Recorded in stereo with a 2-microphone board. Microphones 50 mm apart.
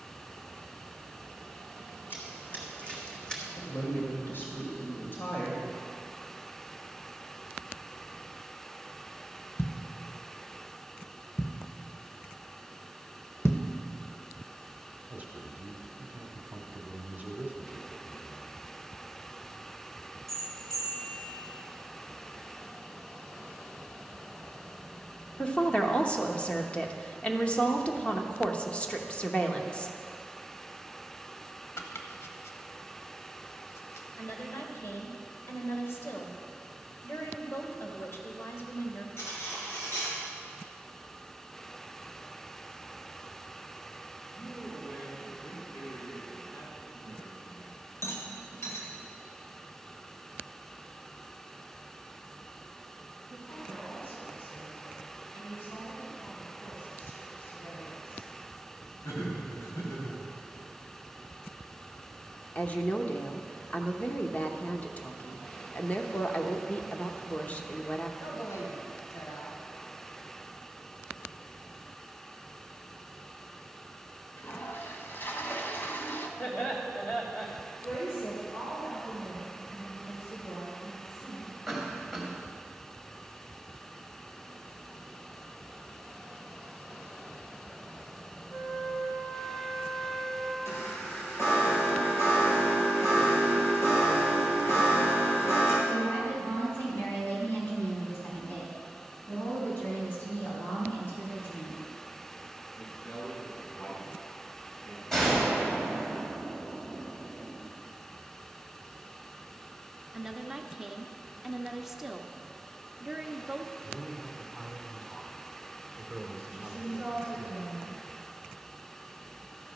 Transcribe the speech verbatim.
When you discreetly retire, That's good of you. You might be comfortable in his arithmetic at the moment. Her father also observed it, and resolved upon a course of strict surveillance. Another night came, and another still, during both of which a wise woman nursed. You were aware that a great area of African American Her father also observed it, and resolved upon a course of strict surveillance. As you know, Dale, I'm a very bad hand at talking, and therefore I won't beat about the bush in what I... Don't believe it, said I. Grace looked all about the room and then closed the door without seeing it. We arrived at Mount Saint Mary late in the afternoon of the second day. The whole of the journey was to me a long and tearful tedium. His belly was white and Another night came, and another still, during both... Going up the island top. The girl is not... She seems all right, young man.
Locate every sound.
2.1 s running footsteps: 40° left (ahead or behind), 2 m; by 3.5 s 10° left (ahead or behind), 1.9 m
3.6 s a woman speaking: 45° left (ahead or behind), 2.5 m
9.6 s a thud: 65° left (ahead or behind), 0.8 m
15.1 s a man speaking: 35° right (ahead or behind), 1.4 m
20.3 s a bell: 5° left (ahead or behind), 3.5 m
25.4 s a woman speaking: 25° left (ahead or behind), 0.9 m
31.8 s chopping: 65° left (ahead or behind), 0.8 m
34.2 s a woman speaking: 60° left (ahead or behind), 1.7 m
39.2 s cutlery clinking: 55° left (ahead or behind), 4 m
44.3 s a man speaking: 75° left (ahead or behind), 4.5 m
48.0 s a rattle: 60° left (ahead or behind), 1.7 m
53.3 s a woman speaking: 45° left (ahead or behind), 4 m
59.0 s laughter: 70° left (ahead or behind), 3.5 m
62.5 s a woman speaking: 30° left (ahead or behind), 0.8 m
68.2 s a man speaking: 70° left (ahead or behind), 2.5 m
74.4 s a toilet flushing: 45° left (ahead or behind), 1.0 m
76.4 s laughter: 35° left (ahead or behind), 2.5 m
77.8 s a woman speaking: 60° left (ahead or behind), 2.5 m
81.7 s a cough: centre (ahead or behind), 2.5 m
88.5 s a flute: 25° left (ahead or behind), 2.5 m
90.7 s a chime: 60° left (ahead or behind), 4.5 m
95.9 s a woman speaking: 45° left (ahead or behind), 4 m
102.8 s a man speaking: 40° left (ahead or behind), 5 m
105.1 s a gunshot: 10° left (ahead or behind), 3 m
110.1 s a woman speaking: 5° right (ahead or behind), 0.7 m
113.8 s a man speaking: 10° left (ahead or behind), 1.9 m
116.5 s a woman speaking: 20° right (ahead or behind), 5 m